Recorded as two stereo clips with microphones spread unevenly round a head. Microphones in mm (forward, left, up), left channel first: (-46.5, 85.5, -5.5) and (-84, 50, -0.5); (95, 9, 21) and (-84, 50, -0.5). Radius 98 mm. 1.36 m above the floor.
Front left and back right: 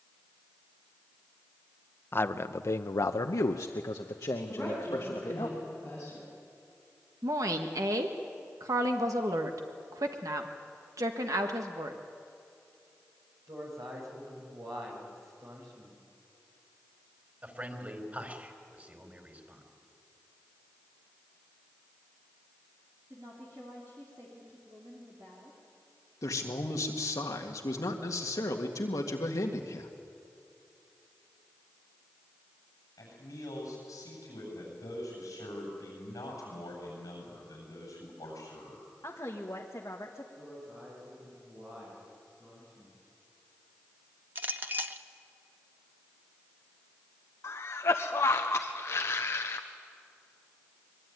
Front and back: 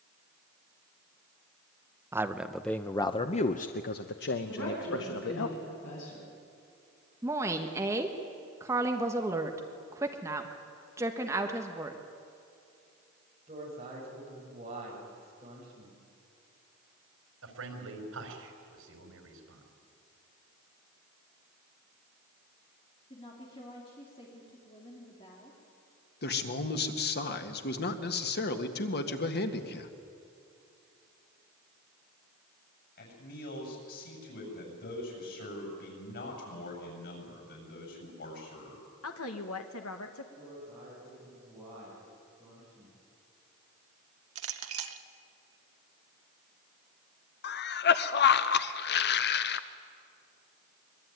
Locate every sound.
2.1 s a man speaking: 90° left, 0.9 m; by 5.5 s 5° right, 1.6 m
4.5 s a woman speaking: 40° right, 9.5 m
7.2 s a woman speaking: 115° right, 1.4 m
13.5 s a man speaking: 130° right, 7 m
17.4 s a man speaking: 170° left, 4.5 m
23.1 s a woman speaking: 80° right, 3.5 m
26.2 s a man speaking: 20° left, 2.0 m
33.0 s a man speaking: 15° left, 8 m
39.0 s a woman speaking: 20° right, 1.6 m
40.4 s a man speaking: 110° right, 9 m
44.4 s a clink: 175° left, 1.4 m
47.4 s a cough: 10° left, 0.7 m